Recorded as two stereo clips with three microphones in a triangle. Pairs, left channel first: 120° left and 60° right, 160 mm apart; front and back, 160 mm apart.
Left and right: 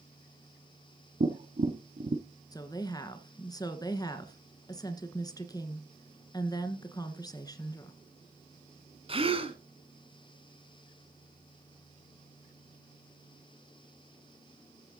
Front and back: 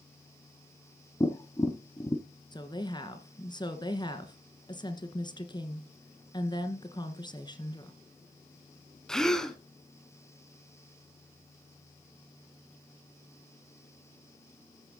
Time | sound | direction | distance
1.2 | tapping | 60° right | 1.1 m
2.5 | a woman speaking | 55° left | 1.9 m
9.1 | a gasp | 85° right | 1.5 m